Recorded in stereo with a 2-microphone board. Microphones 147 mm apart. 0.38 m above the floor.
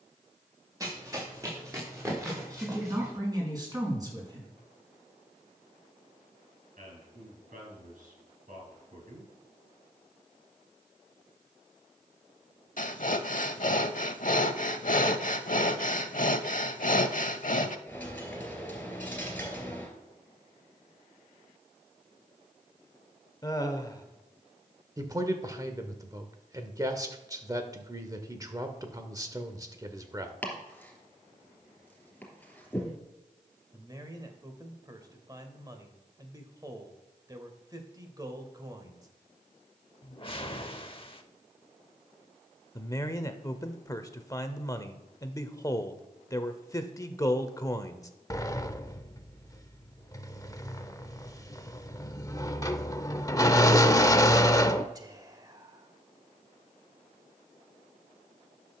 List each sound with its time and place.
0.8 s running footsteps: 25° right (ahead or behind), 4 m; by 3.1 s 20° right (ahead or behind), 6 m
2.2 s a woman speaking: 25° right (ahead or behind), 4.5 m
6.8 s a man speaking: 60° right (ahead or behind), 5 m
12.8 s breathing: 60° left (ahead or behind), 0.7 m
17.9 s a dropped coin: 10° left (ahead or behind), 2.5 m
23.4 s laughter: 25° left (ahead or behind), 1.1 m
25.0 s a man speaking: 25° right (ahead or behind), 1.1 m
30.4 s chopping: 10° left (ahead or behind), 2.5 m
33.7 s a man speaking: 25° right (ahead or behind), 1.6 m
40.0 s a whoosh: 35° left (ahead or behind), 0.8 m
42.8 s a man speaking: 20° left (ahead or behind), 0.9 m
48.3 s a sliding door: 25° left (ahead or behind), 0.6 m
55.0 s whispering: 25° right (ahead or behind), 1.5 m